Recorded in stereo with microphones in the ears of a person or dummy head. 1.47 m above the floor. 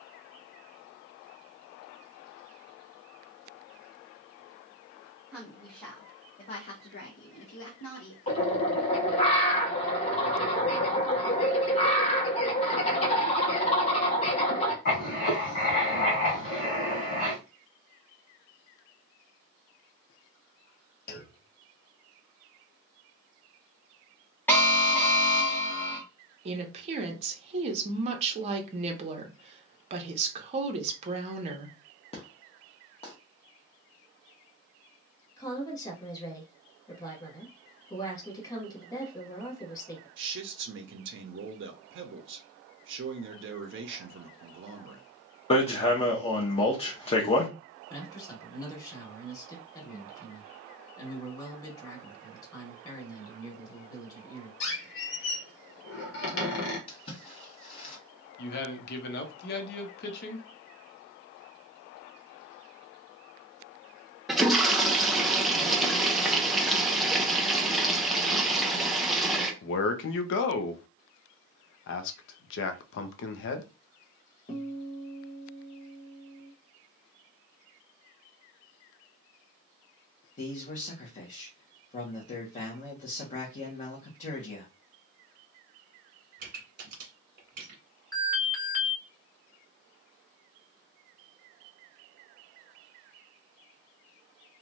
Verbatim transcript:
Come, we shall, if I have to drag you, and if you act naughty... In appearance, he is much like Nibbler, but his coat is browner. Call her when supper is ready, replied Mother, who asked me to come into the bedroom where Arthur was sleeping. Schists may contain rolled-out pebbles, showing their derivation from a conglomerate. Ledge hammer on mulch, take one. After supper, another shower and a stiff headwind came up, and we were well bedraggled by the time Harry landed near the little village of Erie. You hadn't given up the idea of pitching? Where can you go? Asked Jack Pumpkinhead. These were suckerfish from the third family of the Sabrachia and Malacopterygii.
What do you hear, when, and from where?
5.3 s a woman speaking: 5° right (ahead or behind), 0.9 m; by 8.2 s 85° left, 1.1 m
8.3 s a bird: 35° left (ahead or behind), 0.8 m
14.8 s writing: 50° left (ahead or behind), 1.6 m
21.1 s a clunk: 50° left (ahead or behind), 0.7 m
24.5 s an alarm: 15° left (ahead or behind), 1.0 m
26.4 s a woman speaking: 40° right (ahead or behind), 0.8 m
32.1 s an explosion: 30° left (ahead or behind), 0.7 m
35.4 s a woman speaking: 20° left (ahead or behind), 1.6 m
40.2 s a man speaking: 55° right (ahead or behind), 0.5 m
45.5 s hammering: 30° left (ahead or behind), 0.7 m
47.9 s a man speaking: 20° left (ahead or behind), 1.6 m
54.6 s a squeak: 75° left (ahead or behind), 1.1 m
56.9 s a splash: 30° left (ahead or behind), 1.4 m
58.4 s a man speaking: 60° left (ahead or behind), 0.8 m
64.3 s a toilet flushing: centre (ahead or behind), 0.5 m
69.6 s a man speaking: 65° left (ahead or behind), 0.5 m
74.5 s a guitar: 40° left (ahead or behind), 1.1 m
80.4 s a man speaking: 40° left (ahead or behind), 0.7 m
86.4 s a pop: 55° right (ahead or behind), 1.3 m
88.1 s an alarm: 5° right (ahead or behind), 1.2 m